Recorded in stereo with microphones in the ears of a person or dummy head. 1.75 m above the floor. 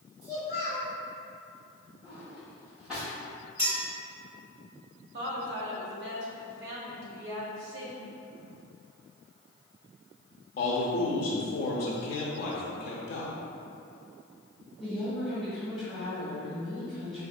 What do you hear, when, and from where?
0.2 s a child speaking: 50° right (ahead or behind), 1.7 m
2.0 s a drawer: 5° right (ahead or behind), 1.6 m
3.6 s a clink: 15° right (ahead or behind), 1.8 m
5.1 s a woman speaking: 60° right (ahead or behind), 0.8 m
10.6 s a man speaking: 50° left (ahead or behind), 0.6 m
14.8 s a woman speaking: 5° left (ahead or behind), 1.9 m